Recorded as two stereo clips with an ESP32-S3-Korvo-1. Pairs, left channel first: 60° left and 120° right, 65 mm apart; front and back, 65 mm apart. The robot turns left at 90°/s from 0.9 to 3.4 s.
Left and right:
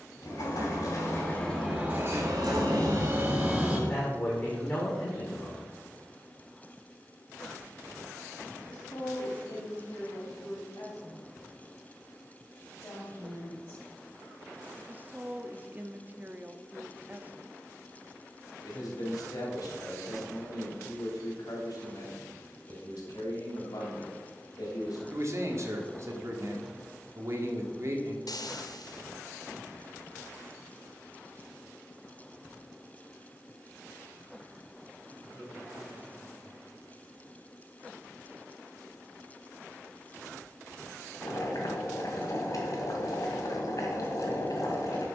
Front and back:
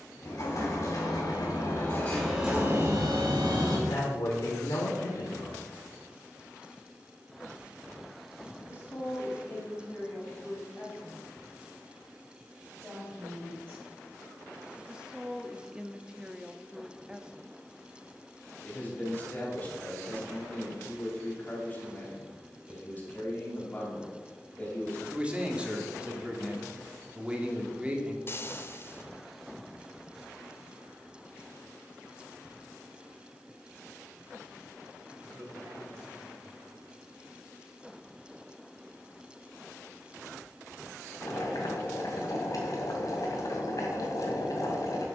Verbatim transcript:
That would ignore the minimum. It has been established by testimony of two or three Carvishton men that he was carrying the bundle, that he was... What are we saying, sir? Said Ferdinand, awaiting the great...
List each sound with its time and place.
0.2 s an explosion: 35° left, 4 m; by 3.8 s 170° left, 4 m
3.9 s a man speaking: straight ahead, 1.9 m
8.6 s a woman speaking: 55° left, 3 m
12.8 s a woman speaking: 120° left, 4 m
14.8 s a woman speaking: 120° right, 0.6 m
18.6 s a man speaking: 65° left, 3 m
25.1 s a man speaking: 115° right, 1.7 m
28.3 s frying: 50° left, 0.7 m
35.1 s a man speaking: 120° left, 3 m
41.2 s boiling: 30° left, 2.5 m